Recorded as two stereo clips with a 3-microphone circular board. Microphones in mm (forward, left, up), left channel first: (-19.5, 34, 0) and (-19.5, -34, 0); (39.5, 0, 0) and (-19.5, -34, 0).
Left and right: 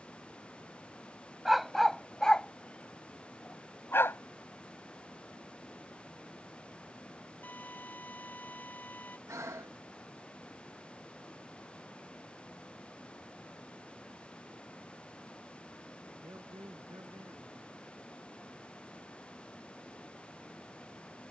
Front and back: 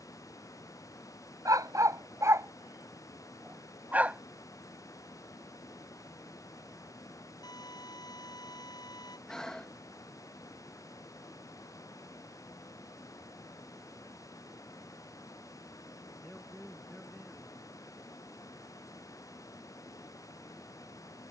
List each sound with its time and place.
1.4 s a dog barking: 175° right; by 4.2 s 145° left
7.4 s a drill: 30° left
9.3 s breathing: 50° right
16.2 s a man speaking: 60° right